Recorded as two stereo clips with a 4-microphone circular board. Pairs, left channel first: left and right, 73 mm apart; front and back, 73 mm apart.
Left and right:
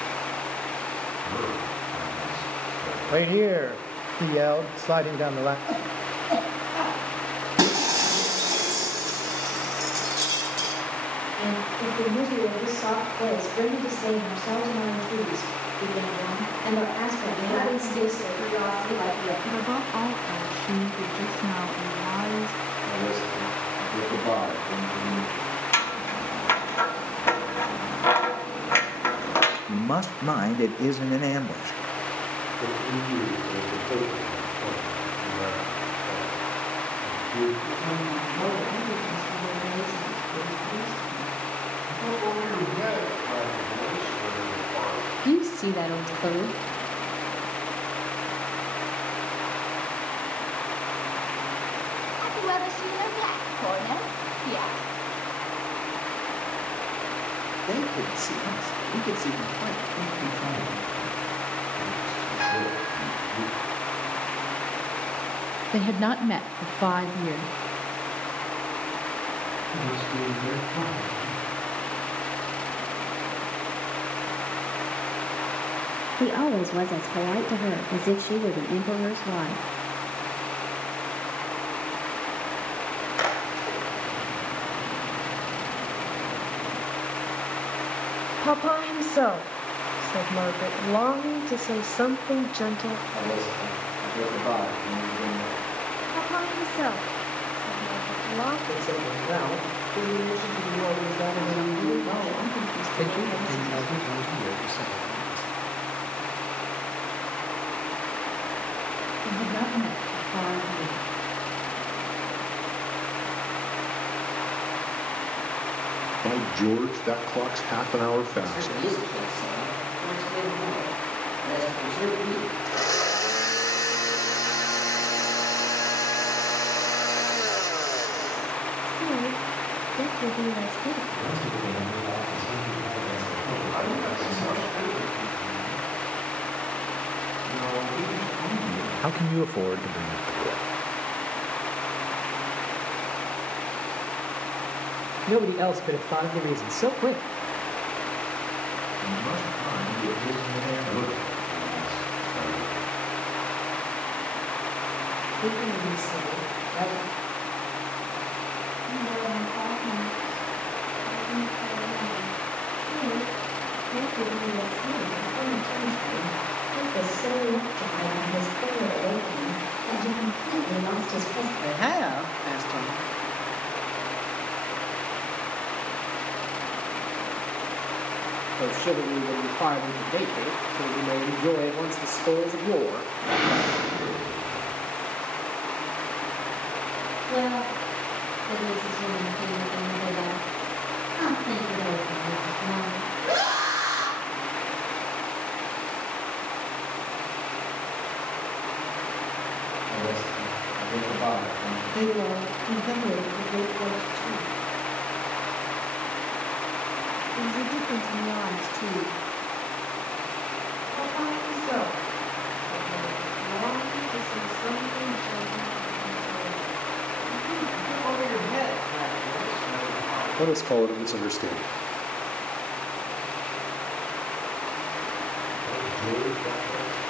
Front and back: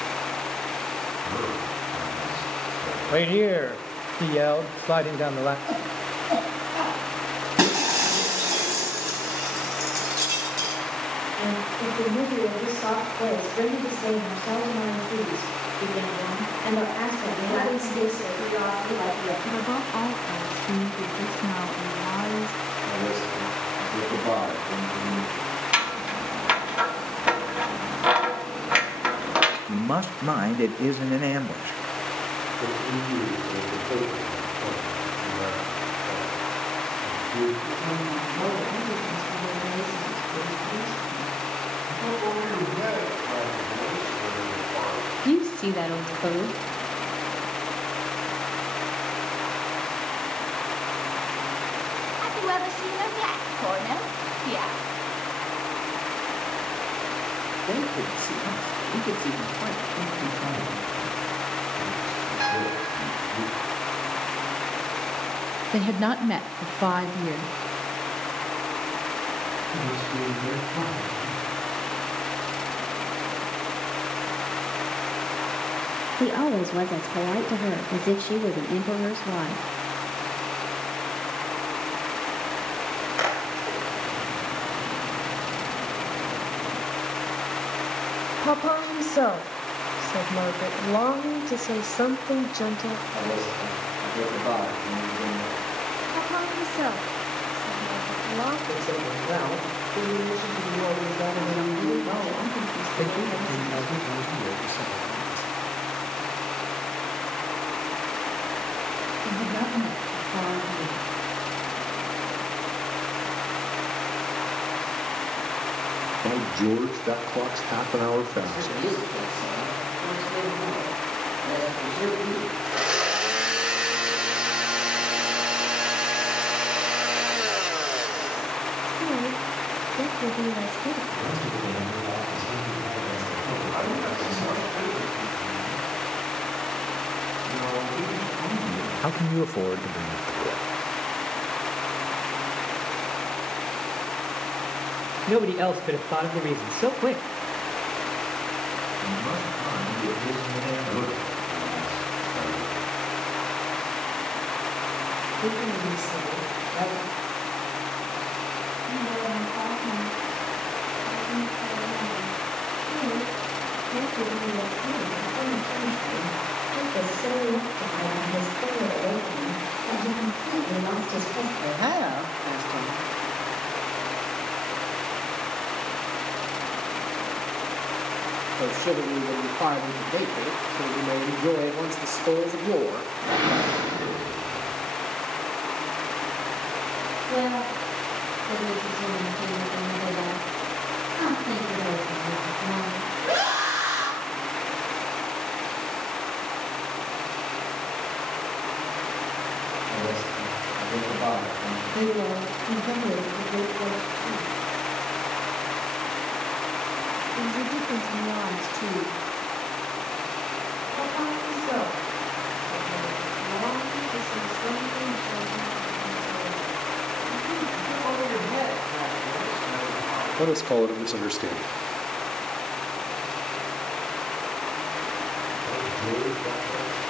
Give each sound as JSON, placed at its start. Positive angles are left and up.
{"t": 1.2, "sound": "a man speaking", "azimuth_deg": 165, "distance_m": 6.0}
{"t": 3.1, "sound": "a man speaking", "azimuth_deg": -60, "distance_m": 0.6}
{"t": 5.7, "sound": "a shout", "azimuth_deg": 155, "distance_m": 9.5}
{"t": 7.6, "sound": "breaking glass", "azimuth_deg": -130, "distance_m": 3.5}
{"t": 11.4, "sound": "a woman speaking", "azimuth_deg": 65, "distance_m": 3.5}
{"t": 17.4, "sound": "a woman speaking", "azimuth_deg": 135, "distance_m": 8.0}
{"t": 19.4, "sound": "a woman speaking", "azimuth_deg": -30, "distance_m": 1.0}
{"t": 22.9, "sound": "a man speaking", "azimuth_deg": 125, "distance_m": 8.0}
{"t": 25.7, "sound": "scissors", "azimuth_deg": 115, "distance_m": 1.0}
{"t": 29.7, "sound": "a man speaking", "azimuth_deg": 125, "distance_m": 0.7}
{"t": 32.6, "sound": "a man speaking", "azimuth_deg": 170, "distance_m": 3.0}
{"t": 37.6, "sound": "a woman speaking", "azimuth_deg": 145, "distance_m": 6.5}
{"t": 41.9, "sound": "a man speaking", "azimuth_deg": -170, "distance_m": 4.0}
{"t": 45.2, "sound": "a woman speaking", "azimuth_deg": 70, "distance_m": 1.3}
{"t": 52.2, "sound": "a woman speaking", "azimuth_deg": 100, "distance_m": 1.1}
{"t": 57.7, "sound": "a man speaking", "azimuth_deg": 70, "distance_m": 1.3}
{"t": 60.2, "sound": "a man speaking", "azimuth_deg": 130, "distance_m": 6.5}
{"t": 62.4, "sound": "a piano", "azimuth_deg": -145, "distance_m": 2.0}
{"t": 65.7, "sound": "a woman speaking", "azimuth_deg": 125, "distance_m": 0.6}
{"t": 69.7, "sound": "a man speaking", "azimuth_deg": 120, "distance_m": 7.0}
{"t": 76.2, "sound": "a woman speaking", "azimuth_deg": 55, "distance_m": 0.6}
{"t": 83.2, "sound": "a splash", "azimuth_deg": 130, "distance_m": 4.0}
{"t": 88.4, "sound": "a woman speaking", "azimuth_deg": 20, "distance_m": 0.8}
{"t": 93.1, "sound": "a man speaking", "azimuth_deg": 150, "distance_m": 9.0}
{"t": 96.1, "sound": "a woman speaking", "azimuth_deg": 155, "distance_m": 1.1}
{"t": 98.7, "sound": "a woman speaking", "azimuth_deg": 145, "distance_m": 3.5}
{"t": 101.4, "sound": "a woman speaking", "azimuth_deg": 110, "distance_m": 2.0}
{"t": 103.0, "sound": "a man speaking", "azimuth_deg": 40, "distance_m": 1.2}
{"t": 109.2, "sound": "a woman speaking", "azimuth_deg": 165, "distance_m": 1.6}
{"t": 116.2, "sound": "a man speaking", "azimuth_deg": 175, "distance_m": 1.0}
{"t": 118.5, "sound": "a man speaking", "azimuth_deg": 170, "distance_m": 6.0}
{"t": 122.7, "sound": "a blender", "azimuth_deg": 105, "distance_m": 0.7}
{"t": 128.9, "sound": "a woman speaking", "azimuth_deg": 85, "distance_m": 1.0}
{"t": 131.1, "sound": "a man speaking", "azimuth_deg": 155, "distance_m": 5.0}
{"t": 133.7, "sound": "a man speaking", "azimuth_deg": -170, "distance_m": 6.5}
{"t": 137.5, "sound": "a man speaking", "azimuth_deg": 125, "distance_m": 8.5}
{"t": 139.0, "sound": "a man speaking", "azimuth_deg": -35, "distance_m": 0.5}
{"t": 145.3, "sound": "a man speaking", "azimuth_deg": -115, "distance_m": 0.8}
{"t": 149.0, "sound": "a man speaking", "azimuth_deg": 105, "distance_m": 8.0}
{"t": 150.8, "sound": "a man speaking", "azimuth_deg": 105, "distance_m": 2.0}
{"t": 155.4, "sound": "a woman speaking", "azimuth_deg": 160, "distance_m": 4.0}
{"t": 158.8, "sound": "a woman speaking", "azimuth_deg": 105, "distance_m": 7.0}
{"t": 162.8, "sound": "a woman speaking", "azimuth_deg": 145, "distance_m": 5.5}
{"t": 165.3, "sound": "a woman speaking", "azimuth_deg": 115, "distance_m": 4.0}
{"t": 171.6, "sound": "a man speaking", "azimuth_deg": -175, "distance_m": 1.3}
{"t": 178.6, "sound": "a man speaking", "azimuth_deg": 140, "distance_m": 1.5}
{"t": 183.2, "sound": "a whoosh", "azimuth_deg": 170, "distance_m": 3.5}
{"t": 187.3, "sound": "a woman speaking", "azimuth_deg": 175, "distance_m": 5.5}
{"t": 193.2, "sound": "a scream", "azimuth_deg": -135, "distance_m": 4.5}
{"t": 199.9, "sound": "a man speaking", "azimuth_deg": 155, "distance_m": 6.5}
{"t": 201.9, "sound": "a woman speaking", "azimuth_deg": 180, "distance_m": 2.5}
{"t": 207.4, "sound": "a woman speaking", "azimuth_deg": 140, "distance_m": 1.3}
{"t": 210.9, "sound": "a woman speaking", "azimuth_deg": 160, "distance_m": 5.5}
{"t": 217.8, "sound": "a man speaking", "azimuth_deg": 165, "distance_m": 6.0}
{"t": 220.4, "sound": "a man speaking", "azimuth_deg": 100, "distance_m": 1.0}
{"t": 225.7, "sound": "a man speaking", "azimuth_deg": 70, "distance_m": 3.0}